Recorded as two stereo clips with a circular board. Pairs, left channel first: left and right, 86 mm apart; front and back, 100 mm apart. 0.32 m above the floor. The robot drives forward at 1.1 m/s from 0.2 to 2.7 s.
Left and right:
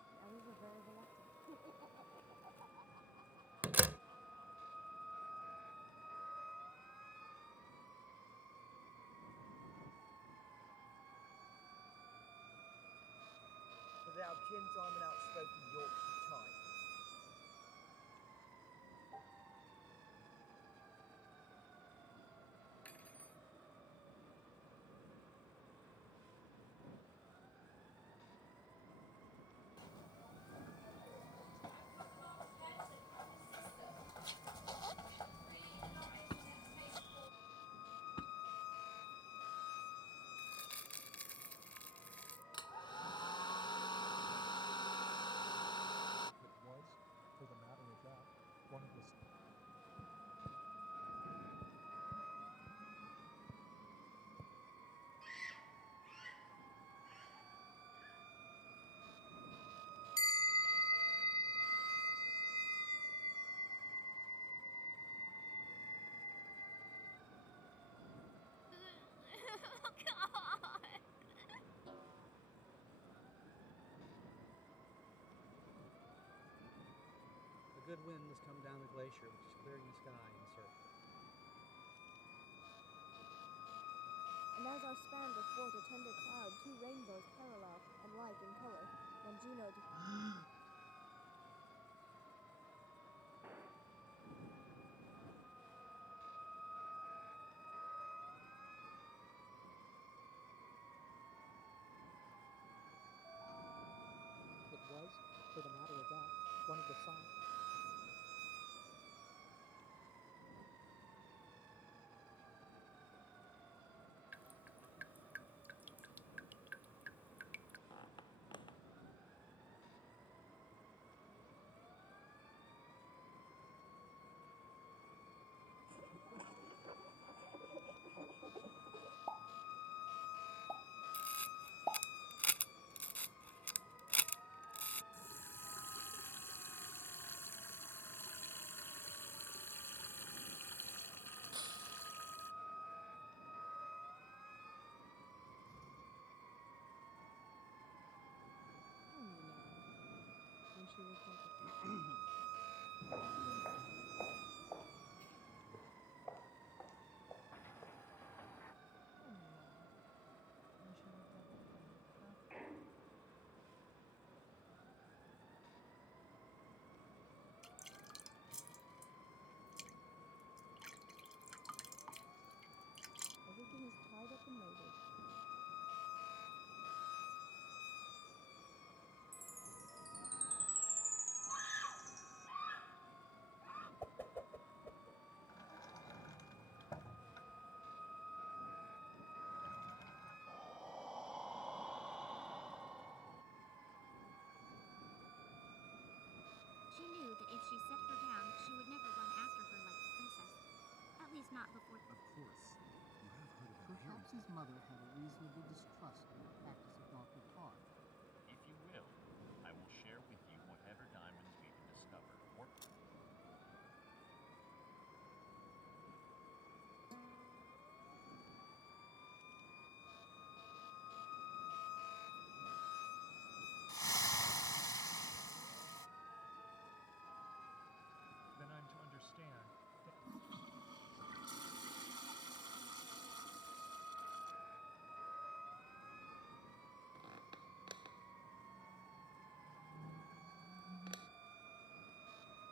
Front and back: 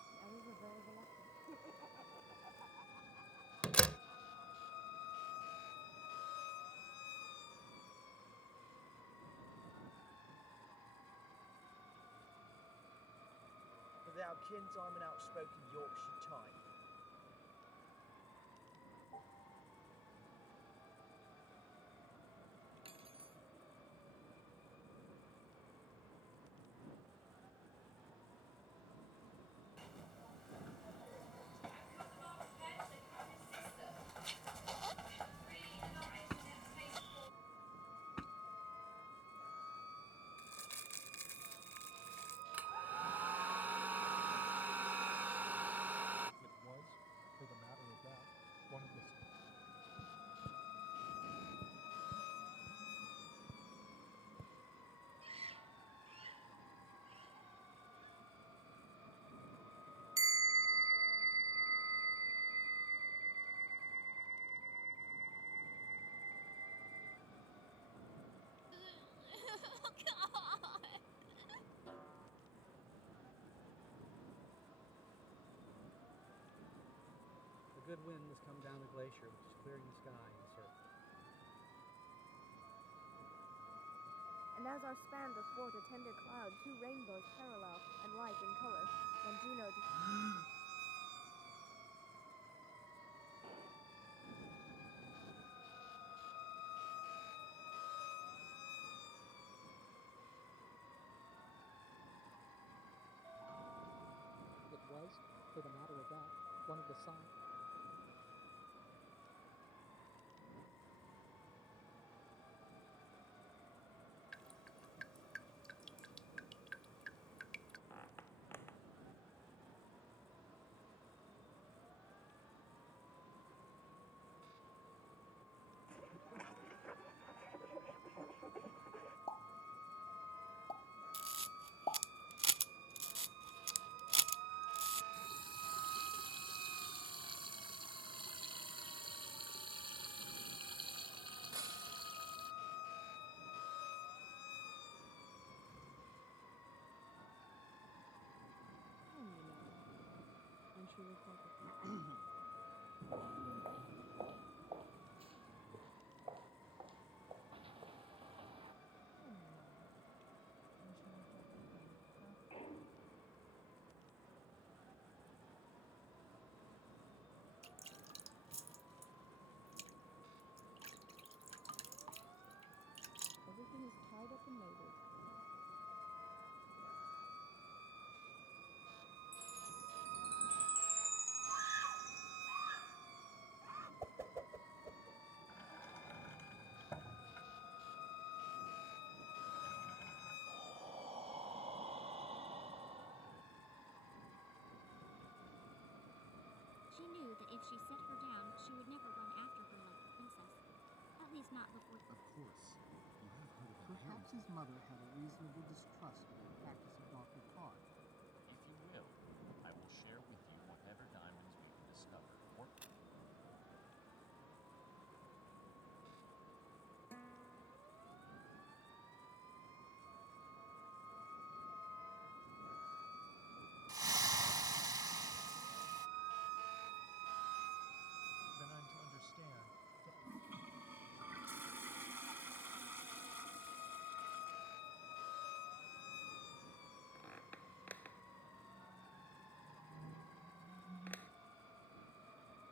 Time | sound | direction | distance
0.1 | a woman speaking | 135° right | ?
1.5 | laughter | 115° right | ?
3.6 | a door slam | 60° right | ?
14.1 | a man speaking | 95° left | ?
19.1 | a piano | 10° right | ?
22.9 | cutlery clinking | 165° left | ?
29.8 | a zipper | 85° left | ?
36.3 | a drawer | 90° left | ?
40.4 | crumpling | 40° left | ?
42.5 | a hair dryer | 110° left | ?
46.4 | a man speaking | 65° right | ?
49.2 | tapping | 170° left | ?
55.2 | a scream | 175° left | ?
60.2 | a bell | 130° left | ?
68.7 | crying | 160° left | ?
71.9 | a snare drum | 75° right | ?
77.8 | a man speaking | 20° right | ?
84.5 | a woman speaking | 105° right | ?
89.9 | a gasp | 55° right | ?
93.4 | a gunshot | 155° right | ?
103.2 | a chime | 115° left | ?
104.7 | a man speaking | 45° right | ?
114.3 | dripping | 70° right | ?
117.9 | a squeak | 65° left | ?
125.9 | dishes clattering | 80° right | ?
129.3 | a pop | 15° right | ?
131.1 | a camera shutter | 160° left | ?
135.1 | a running tap | 150° left | ?
141.5 | breaking glass | 125° right | ?
145.3 | a cupboard door | 55° left | ?
149.1 | a woman speaking | 110° right | ?
151.6 | a cough | 135° right | ?
153.0 | footsteps | 165° right | ?
157.5 | a sliding door | 155° left | ?
159.2 | a woman speaking | 5° right | ?
162.5 | a clunk | 10° right | ?
167.6 | dripping | 175° right | ?
173.5 | a woman speaking | 135° right | ?
179.3 | a chime | straight ahead | ?
181.5 | a scream | 145° left | ?
184.0 | a whoosh | 140° left | ?
185.5 | a sliding door | 60° left | ?
190.5 | breathing | 170° right | ?
196.9 | a woman speaking | 5° right | ?
202.1 | a man speaking | 140° right | ?
203.9 | a man speaking | 125° right | ?
208.5 | a man speaking | 20° left | ?
212.8 | a camera shutter | 105° left | ?
217.1 | a guitar | 70° right | ?
223.9 | a splash | 130° left | ?
228.6 | a man speaking | 160° right | ?
230.2 | a toilet flushing | 110° right | ?
237.2 | a squeak | 70° right | ?